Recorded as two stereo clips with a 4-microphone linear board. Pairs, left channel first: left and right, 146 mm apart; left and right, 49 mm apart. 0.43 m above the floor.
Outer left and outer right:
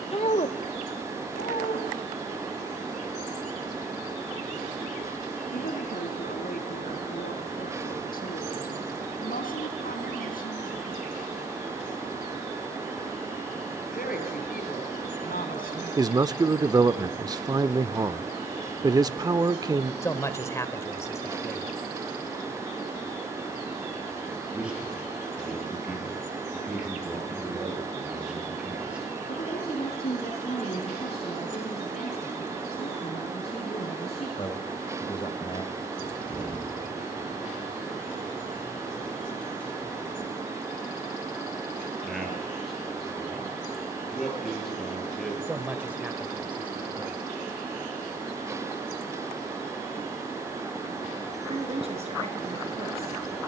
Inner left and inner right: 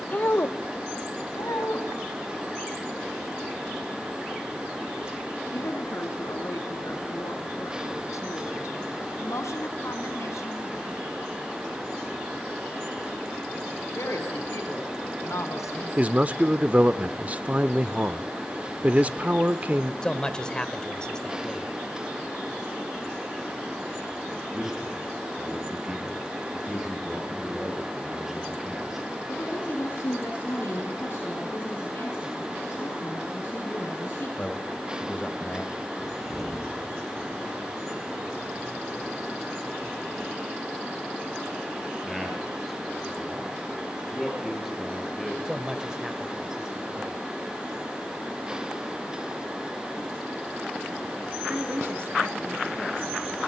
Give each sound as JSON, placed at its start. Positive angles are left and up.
{"t": 0.1, "sound": "a woman speaking", "side_deg": 35, "distance_m": 0.9}
{"t": 5.5, "sound": "a woman speaking", "side_deg": 80, "distance_m": 3.5}
{"t": 9.2, "sound": "a woman speaking", "side_deg": 70, "distance_m": 4.0}
{"t": 13.9, "sound": "a woman speaking", "side_deg": 70, "distance_m": 4.5}
{"t": 16.0, "sound": "a man speaking", "side_deg": -25, "distance_m": 0.8}
{"t": 20.0, "sound": "a man speaking", "side_deg": 20, "distance_m": 1.4}
{"t": 24.5, "sound": "a man speaking", "side_deg": -5, "distance_m": 8.5}
{"t": 29.3, "sound": "a woman speaking", "side_deg": 45, "distance_m": 6.0}
{"t": 34.4, "sound": "a man speaking", "side_deg": 35, "distance_m": 2.5}
{"t": 36.0, "sound": "a cupboard door", "side_deg": 5, "distance_m": 7.0}
{"t": 42.0, "sound": "a man speaking", "side_deg": 0, "distance_m": 7.5}
{"t": 45.5, "sound": "a man speaking", "side_deg": -10, "distance_m": 1.4}
{"t": 51.5, "sound": "a woman speaking", "side_deg": -45, "distance_m": 5.5}